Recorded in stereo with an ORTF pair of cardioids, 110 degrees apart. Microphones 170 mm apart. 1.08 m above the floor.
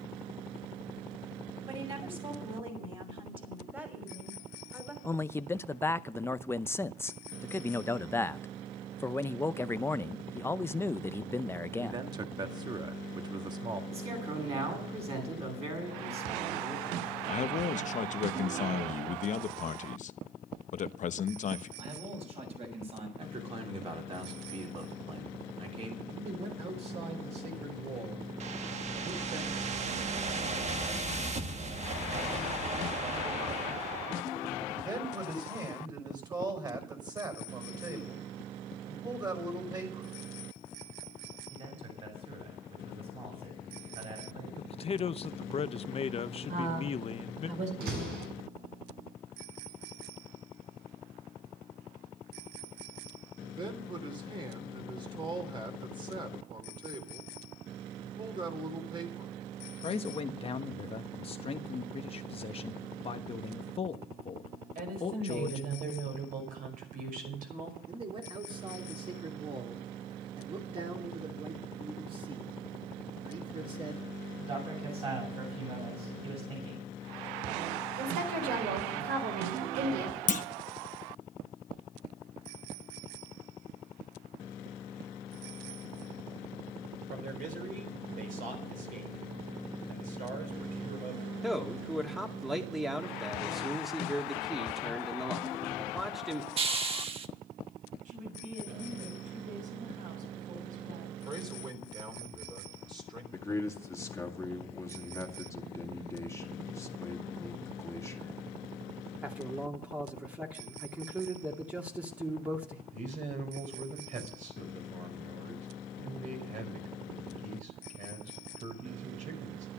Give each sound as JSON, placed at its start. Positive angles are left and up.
{"t": 1.7, "sound": "a woman speaking", "azimuth_deg": -30, "distance_m": 6.5}
{"t": 3.7, "sound": "a woman speaking", "azimuth_deg": -10, "distance_m": 4.0}
{"t": 5.0, "sound": "a man speaking", "azimuth_deg": 15, "distance_m": 0.6}
{"t": 11.8, "sound": "a man speaking", "azimuth_deg": -25, "distance_m": 1.6}
{"t": 13.9, "sound": "a man speaking", "azimuth_deg": -35, "distance_m": 8.0}
{"t": 17.3, "sound": "a man speaking", "azimuth_deg": 45, "distance_m": 0.8}
{"t": 21.8, "sound": "a man speaking", "azimuth_deg": -35, "distance_m": 6.5}
{"t": 23.2, "sound": "a man speaking", "azimuth_deg": -35, "distance_m": 3.5}
{"t": 26.1, "sound": "a man speaking", "azimuth_deg": -40, "distance_m": 5.0}
{"t": 28.4, "sound": "a whoosh", "azimuth_deg": -40, "distance_m": 1.1}
{"t": 34.7, "sound": "a man speaking", "azimuth_deg": -25, "distance_m": 5.5}
{"t": 41.5, "sound": "a man speaking", "azimuth_deg": -35, "distance_m": 7.0}
{"t": 44.6, "sound": "a man speaking", "azimuth_deg": 35, "distance_m": 0.6}
{"t": 46.5, "sound": "a woman speaking", "azimuth_deg": -45, "distance_m": 5.0}
{"t": 47.8, "sound": "a door slam", "azimuth_deg": -65, "distance_m": 7.5}
{"t": 53.4, "sound": "a man speaking", "azimuth_deg": -30, "distance_m": 3.0}
{"t": 59.8, "sound": "a man speaking", "azimuth_deg": 35, "distance_m": 1.0}
{"t": 64.8, "sound": "a woman speaking", "azimuth_deg": -60, "distance_m": 6.0}
{"t": 67.9, "sound": "a man speaking", "azimuth_deg": -30, "distance_m": 3.0}
{"t": 74.4, "sound": "a man speaking", "azimuth_deg": -35, "distance_m": 7.0}
{"t": 78.0, "sound": "a woman speaking", "azimuth_deg": -65, "distance_m": 5.5}
{"t": 80.3, "sound": "a clunk", "azimuth_deg": 50, "distance_m": 0.9}
{"t": 87.1, "sound": "a man speaking", "azimuth_deg": -50, "distance_m": 4.0}
{"t": 91.4, "sound": "a man speaking", "azimuth_deg": 0, "distance_m": 2.5}
{"t": 96.6, "sound": "a hiss", "azimuth_deg": -35, "distance_m": 1.2}
{"t": 98.0, "sound": "a woman speaking", "azimuth_deg": -50, "distance_m": 5.5}
{"t": 101.2, "sound": "a man speaking", "azimuth_deg": -25, "distance_m": 4.0}
{"t": 103.3, "sound": "a man speaking", "azimuth_deg": 20, "distance_m": 2.0}
{"t": 109.2, "sound": "a man speaking", "azimuth_deg": -10, "distance_m": 2.5}
{"t": 112.9, "sound": "a man speaking", "azimuth_deg": -45, "distance_m": 4.5}